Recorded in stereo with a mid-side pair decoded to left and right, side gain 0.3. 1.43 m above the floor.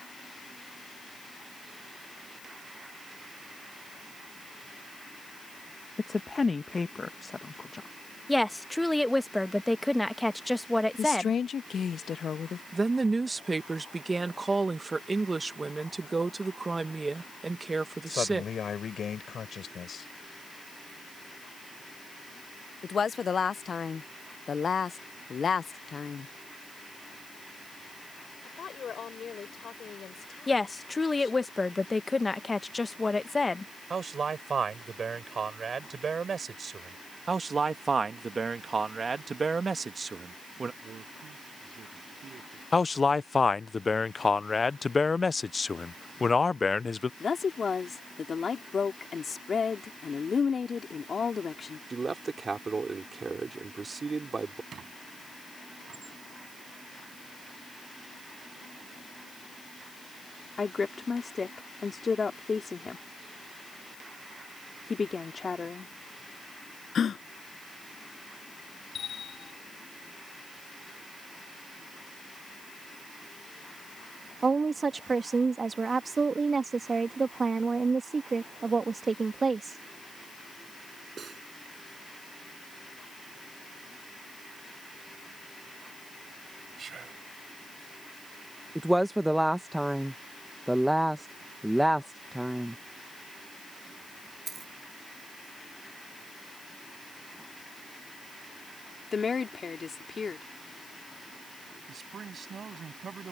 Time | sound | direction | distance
6.0 | a woman speaking | 40° left | ?
8.3 | a woman speaking | 10° left | ?
11.0 | a woman speaking | 70° left | ?
12.7 | a woman speaking | 35° right | ?
18.1 | a man speaking | 70° left | ?
22.8 | a woman speaking | 60° left | ?
28.4 | a woman speaking | 70° left | ?
30.5 | a woman speaking | 30° left | ?
33.9 | a man speaking | 60° right | ?
37.3 | a man speaking | 50° right | ?
40.8 | a man speaking | 70° right | ?
42.7 | a man speaking | 40° left | ?
47.2 | a woman speaking | 55° left | ?
51.9 | a man speaking | 45° right | ?
54.7 | a squeak | 70° right | ?
60.6 | a woman speaking | 45° left | ?
67.0 | a gasp | 65° left | ?
69.0 | a bell | 70° left | ?
74.4 | a woman speaking | 45° right | ?
81.2 | cutlery clinking | 65° right | ?
86.8 | whispering | 60° right | ?
88.8 | a woman speaking | 10° right | ?
94.5 | a dropped coin | 50° right | ?
99.1 | a woman speaking | 50° left | ?
101.9 | a man speaking | 65° right | ?